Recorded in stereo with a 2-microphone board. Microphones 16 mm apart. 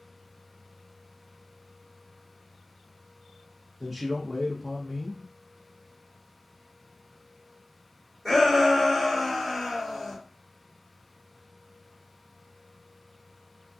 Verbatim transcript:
Then she don't lay it upon me?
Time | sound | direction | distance
3.8 | a man speaking | 5° right (ahead or behind) | 0.6 m
8.2 | a shout | 25° left (ahead or behind) | 1.4 m